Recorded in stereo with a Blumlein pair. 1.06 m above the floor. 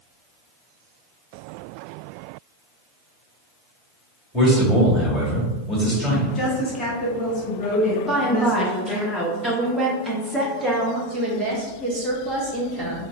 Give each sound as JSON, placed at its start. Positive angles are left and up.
{"t": 4.3, "sound": "a man speaking", "azimuth_deg": 0, "distance_m": 1.9}
{"t": 6.3, "sound": "a woman speaking", "azimuth_deg": 15, "distance_m": 2.0}
{"t": 8.1, "sound": "a woman speaking", "azimuth_deg": -10, "distance_m": 1.4}
{"t": 11.1, "sound": "a woman speaking", "azimuth_deg": -25, "distance_m": 1.4}